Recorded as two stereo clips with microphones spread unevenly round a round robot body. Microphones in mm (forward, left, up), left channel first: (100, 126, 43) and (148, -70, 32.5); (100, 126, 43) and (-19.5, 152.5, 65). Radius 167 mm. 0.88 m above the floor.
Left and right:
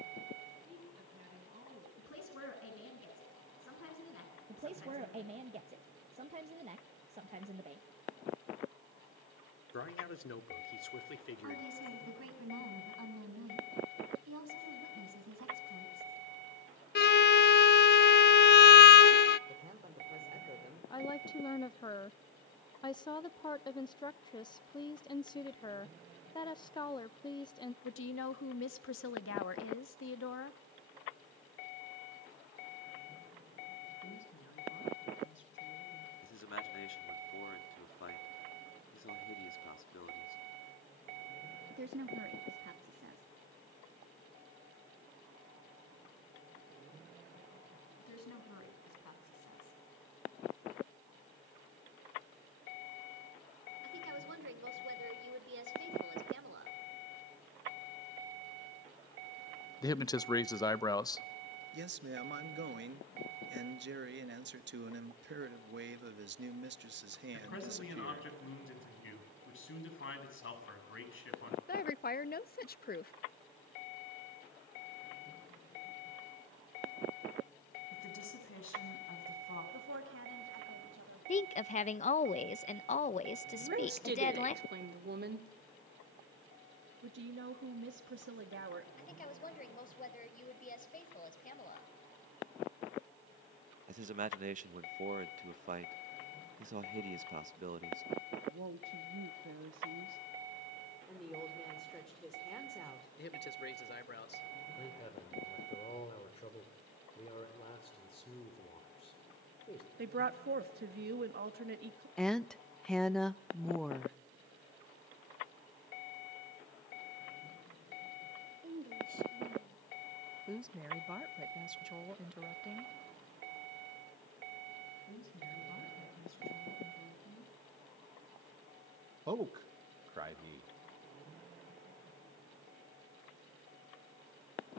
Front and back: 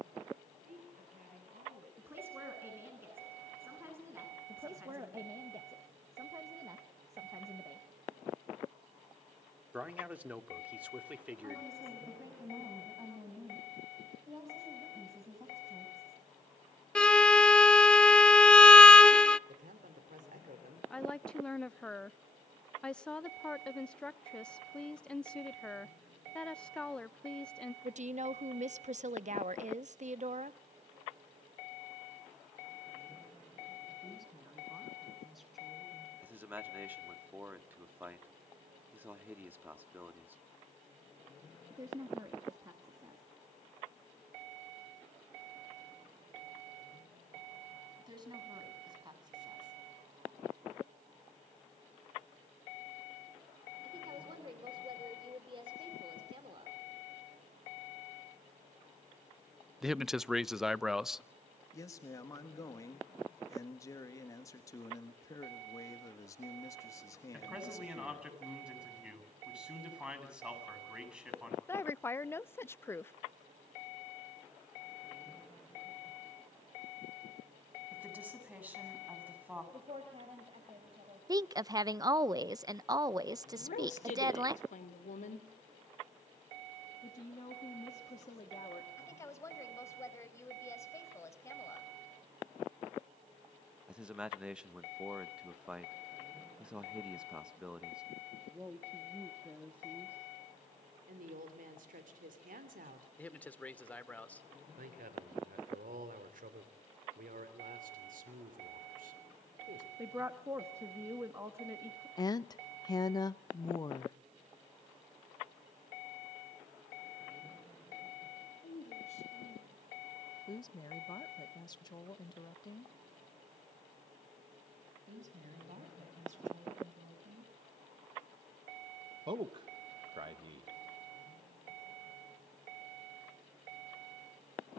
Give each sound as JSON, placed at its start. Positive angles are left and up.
{"t": 0.6, "sound": "a woman speaking", "azimuth_deg": -150, "distance_m": 10.0}
{"t": 2.0, "sound": "a woman speaking", "azimuth_deg": 95, "distance_m": 9.5}
{"t": 4.5, "sound": "a woman speaking", "azimuth_deg": -120, "distance_m": 0.9}
{"t": 9.7, "sound": "a man speaking", "azimuth_deg": 90, "distance_m": 2.5}
{"t": 11.4, "sound": "a woman speaking", "azimuth_deg": -115, "distance_m": 6.5}
{"t": 16.9, "sound": "a violin", "azimuth_deg": 75, "distance_m": 0.6}
{"t": 19.5, "sound": "a man speaking", "azimuth_deg": -150, "distance_m": 3.5}
{"t": 20.9, "sound": "a woman speaking", "azimuth_deg": 45, "distance_m": 0.7}
{"t": 27.8, "sound": "a woman speaking", "azimuth_deg": 140, "distance_m": 1.0}
{"t": 34.0, "sound": "a woman speaking", "azimuth_deg": 80, "distance_m": 7.5}
{"t": 36.2, "sound": "a man speaking", "azimuth_deg": 90, "distance_m": 2.5}
{"t": 41.7, "sound": "a woman speaking", "azimuth_deg": -120, "distance_m": 1.5}
{"t": 48.0, "sound": "a woman speaking", "azimuth_deg": 115, "distance_m": 8.0}
{"t": 53.8, "sound": "a woman speaking", "azimuth_deg": -120, "distance_m": 3.5}
{"t": 59.8, "sound": "a man speaking", "azimuth_deg": 60, "distance_m": 0.8}
{"t": 61.7, "sound": "a man speaking", "azimuth_deg": -70, "distance_m": 1.4}
{"t": 67.3, "sound": "a man speaking", "azimuth_deg": 85, "distance_m": 8.5}
{"t": 71.7, "sound": "a woman speaking", "azimuth_deg": 55, "distance_m": 0.8}
{"t": 77.9, "sound": "a woman speaking", "azimuth_deg": 90, "distance_m": 8.5}
{"t": 79.7, "sound": "a woman speaking", "azimuth_deg": -125, "distance_m": 5.0}
{"t": 81.3, "sound": "a woman speaking", "azimuth_deg": 110, "distance_m": 0.6}
{"t": 83.5, "sound": "a woman speaking", "azimuth_deg": -40, "distance_m": 2.5}
{"t": 87.0, "sound": "a woman speaking", "azimuth_deg": -75, "distance_m": 2.0}
{"t": 89.0, "sound": "a woman speaking", "azimuth_deg": 55, "distance_m": 5.5}
{"t": 93.9, "sound": "a man speaking", "azimuth_deg": -100, "distance_m": 0.7}
{"t": 98.5, "sound": "a woman speaking", "azimuth_deg": -105, "distance_m": 0.9}
{"t": 101.1, "sound": "a woman speaking", "azimuth_deg": -165, "distance_m": 3.0}
{"t": 103.2, "sound": "a man speaking", "azimuth_deg": 65, "distance_m": 2.5}
{"t": 104.8, "sound": "a man speaking", "azimuth_deg": 175, "distance_m": 3.0}
{"t": 110.0, "sound": "a woman speaking", "azimuth_deg": -115, "distance_m": 1.6}
{"t": 112.2, "sound": "a woman speaking", "azimuth_deg": 15, "distance_m": 0.9}
{"t": 118.6, "sound": "a woman speaking", "azimuth_deg": -30, "distance_m": 2.0}
{"t": 120.5, "sound": "a woman speaking", "azimuth_deg": 5, "distance_m": 1.2}
{"t": 125.1, "sound": "a woman speaking", "azimuth_deg": 150, "distance_m": 6.5}
{"t": 129.3, "sound": "a man speaking", "azimuth_deg": -140, "distance_m": 1.0}